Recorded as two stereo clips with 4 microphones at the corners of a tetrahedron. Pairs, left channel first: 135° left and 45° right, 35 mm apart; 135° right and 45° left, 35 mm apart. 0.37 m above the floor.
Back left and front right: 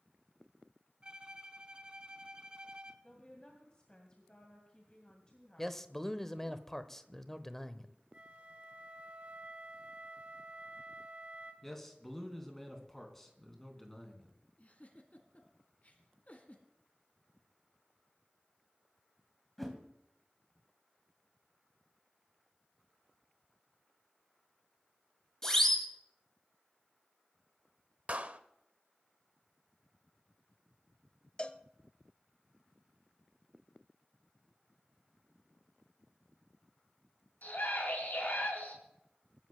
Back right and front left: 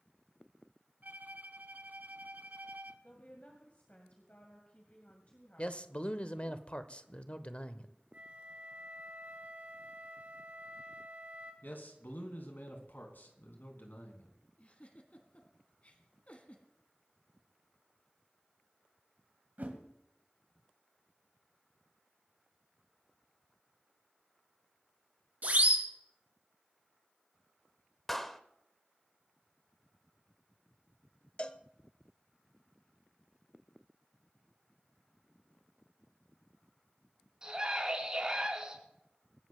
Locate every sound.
1.0 s a violin: 15° left, 1.0 m
3.0 s a woman speaking: 170° right, 2.5 m
5.6 s a man speaking: 155° right, 1.0 m
8.1 s a flute: 5° left, 3 m
11.6 s a man speaking: 145° right, 3.5 m
14.6 s a giggle: 175° left, 1.7 m
19.6 s a whoosh: 50° left, 2.5 m
25.4 s a siren: 65° left, 2.5 m
28.1 s a clap: 55° right, 0.8 m
31.4 s a cowbell: straight behind, 0.7 m
37.4 s a scream: 115° left, 5 m